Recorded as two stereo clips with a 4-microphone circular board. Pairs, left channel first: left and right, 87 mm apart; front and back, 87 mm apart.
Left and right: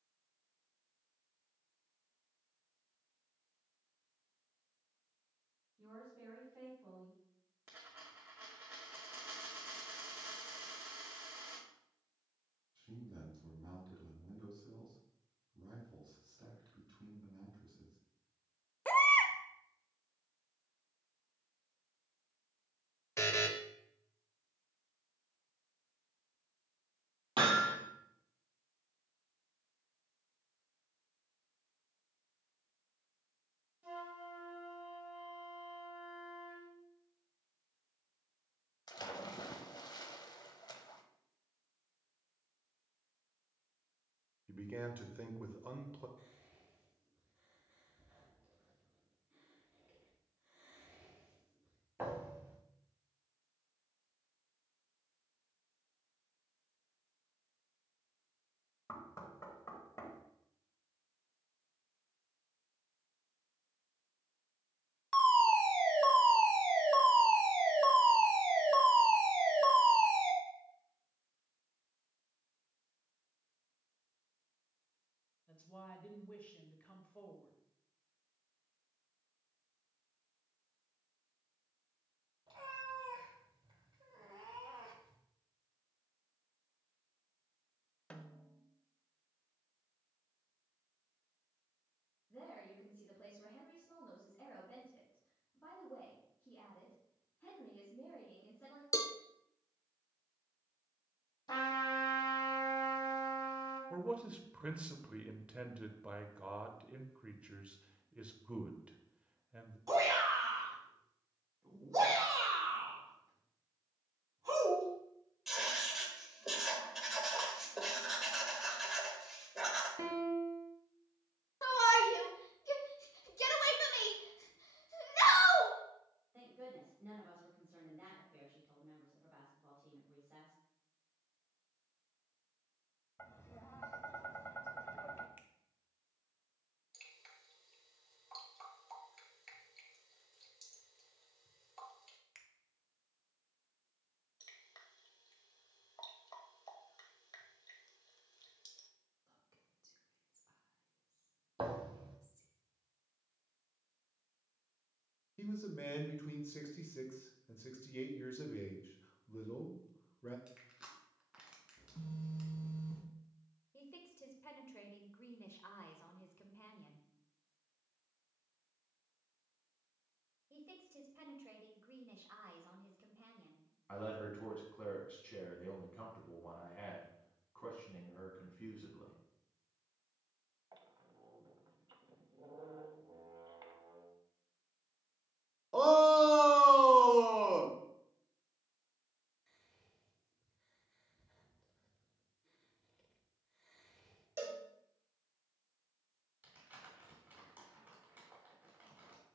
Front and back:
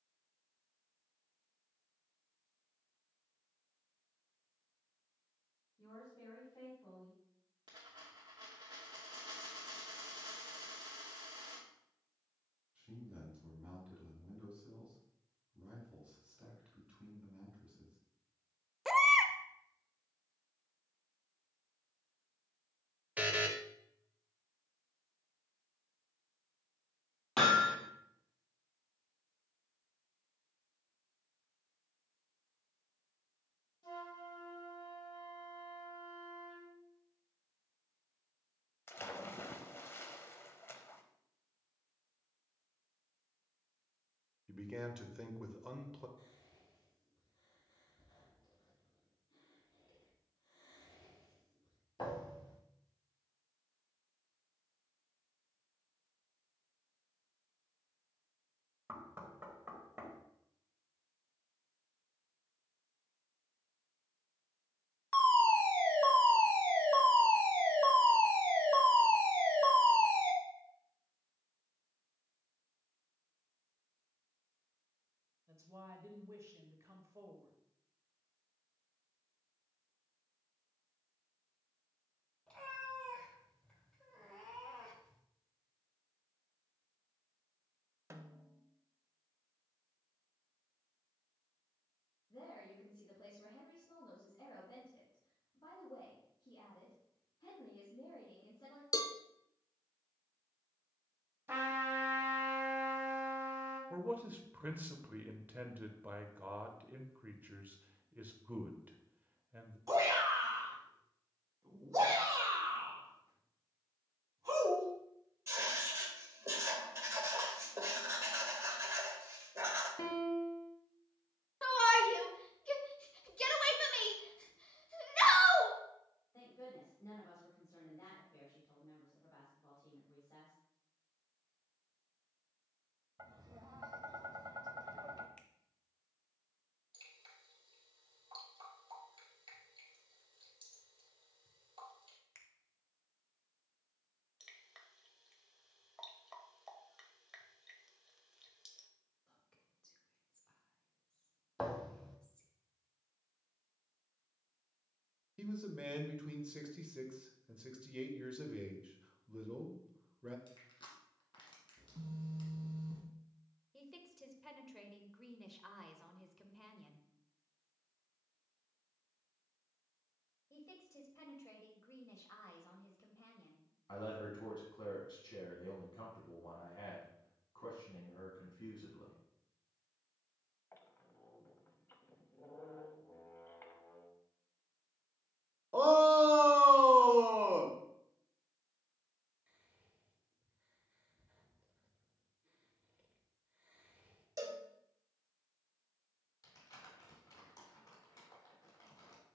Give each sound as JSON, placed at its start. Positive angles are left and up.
{"t": 5.8, "sound": "a woman speaking", "azimuth_deg": -25, "distance_m": 3.0}
{"t": 7.7, "sound": "a dropped coin", "azimuth_deg": -150, "distance_m": 2.5}
{"t": 12.8, "sound": "a man speaking", "azimuth_deg": -100, "distance_m": 3.0}
{"t": 18.9, "sound": "a baby crying", "azimuth_deg": 105, "distance_m": 0.6}
{"t": 23.2, "sound": "a buzzer", "azimuth_deg": 120, "distance_m": 0.8}
{"t": 27.4, "sound": "hammering", "azimuth_deg": -85, "distance_m": 2.5}
{"t": 33.8, "sound": "a flute", "azimuth_deg": -20, "distance_m": 1.8}
{"t": 38.9, "sound": "a splash", "azimuth_deg": 60, "distance_m": 0.6}
{"t": 44.5, "sound": "a man speaking", "azimuth_deg": -110, "distance_m": 0.9}
{"t": 46.2, "sound": "whispering", "azimuth_deg": -20, "distance_m": 2.5}
{"t": 52.0, "sound": "a thud", "azimuth_deg": -25, "distance_m": 2.5}
{"t": 58.9, "sound": "knocking", "azimuth_deg": 125, "distance_m": 1.4}
{"t": 65.1, "sound": "a fire alarm", "azimuth_deg": 30, "distance_m": 1.8}
{"t": 75.5, "sound": "a woman speaking", "azimuth_deg": 155, "distance_m": 1.3}
{"t": 82.5, "sound": "a cat meowing", "azimuth_deg": -75, "distance_m": 4.0}
{"t": 88.1, "sound": "a snare drum", "azimuth_deg": 160, "distance_m": 0.7}
{"t": 92.3, "sound": "a woman speaking", "azimuth_deg": 20, "distance_m": 3.5}
{"t": 98.9, "sound": "a cowbell", "azimuth_deg": 40, "distance_m": 0.6}
{"t": 101.5, "sound": "a trumpet", "azimuth_deg": 120, "distance_m": 1.9}
{"t": 103.9, "sound": "a man speaking", "azimuth_deg": -145, "distance_m": 0.8}
{"t": 109.9, "sound": "a shout", "azimuth_deg": -135, "distance_m": 2.0}
{"t": 115.5, "sound": "writing", "azimuth_deg": -170, "distance_m": 1.3}
{"t": 120.0, "sound": "a piano", "azimuth_deg": -40, "distance_m": 0.9}
{"t": 121.6, "sound": "a shout", "azimuth_deg": 70, "distance_m": 1.3}
{"t": 126.3, "sound": "a woman speaking", "azimuth_deg": -30, "distance_m": 2.0}
{"t": 133.2, "sound": "tapping", "azimuth_deg": 150, "distance_m": 0.6}
{"t": 135.4, "sound": "a finger snap", "azimuth_deg": -55, "distance_m": 0.6}
{"t": 136.9, "sound": "dripping", "azimuth_deg": -175, "distance_m": 1.9}
{"t": 142.3, "sound": "a finger snap", "azimuth_deg": -5, "distance_m": 0.9}
{"t": 144.4, "sound": "dripping", "azimuth_deg": 95, "distance_m": 0.9}
{"t": 149.3, "sound": "whispering", "azimuth_deg": -75, "distance_m": 2.0}
{"t": 151.6, "sound": "a thud", "azimuth_deg": -85, "distance_m": 1.3}
{"t": 155.4, "sound": "a man speaking", "azimuth_deg": 115, "distance_m": 0.9}
{"t": 160.5, "sound": "crushing", "azimuth_deg": -10, "distance_m": 1.7}
{"t": 161.8, "sound": "a phone buzzing", "azimuth_deg": 155, "distance_m": 1.6}
{"t": 163.7, "sound": "a woman speaking", "azimuth_deg": 90, "distance_m": 1.0}
{"t": 170.5, "sound": "a woman speaking", "azimuth_deg": -40, "distance_m": 1.6}
{"t": 173.9, "sound": "a man speaking", "azimuth_deg": 20, "distance_m": 2.5}
{"t": 180.7, "sound": "a squeak", "azimuth_deg": -60, "distance_m": 0.8}
{"t": 185.7, "sound": "a shout", "azimuth_deg": -165, "distance_m": 0.9}
{"t": 189.5, "sound": "whispering", "azimuth_deg": 170, "distance_m": 1.2}
{"t": 194.4, "sound": "a cowbell", "azimuth_deg": -145, "distance_m": 1.2}
{"t": 196.4, "sound": "crumpling", "azimuth_deg": -25, "distance_m": 2.5}